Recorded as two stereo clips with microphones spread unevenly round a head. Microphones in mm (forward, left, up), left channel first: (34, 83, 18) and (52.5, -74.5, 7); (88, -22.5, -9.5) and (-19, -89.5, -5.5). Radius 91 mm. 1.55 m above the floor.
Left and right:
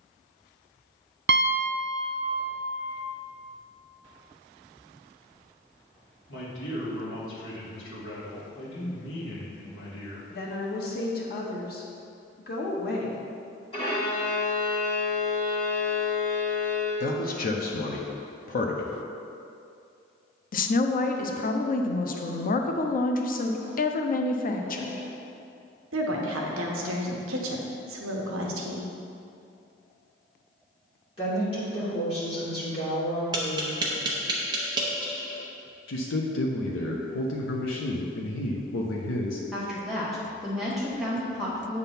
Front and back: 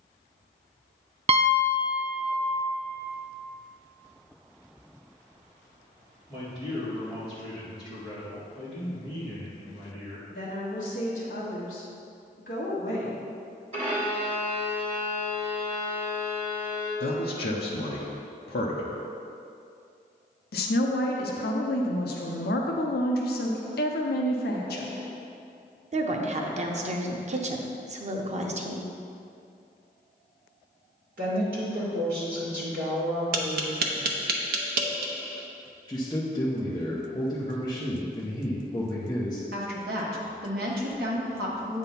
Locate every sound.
1.3 s a piano: 110° right, 0.8 m
6.3 s a man speaking: 120° left, 2.5 m
10.3 s a woman speaking: 70° left, 1.5 m
13.7 s a violin: 155° left, 2.5 m
17.0 s a man speaking: 60° left, 0.8 m
20.5 s a woman speaking: 55° left, 0.7 m
25.9 s a woman speaking: 110° right, 1.0 m
31.2 s a woman speaking: 160° left, 2.5 m
33.3 s tapping: 155° right, 0.9 m
35.9 s a man speaking: 105° left, 0.8 m
39.5 s a woman speaking: 175° right, 1.3 m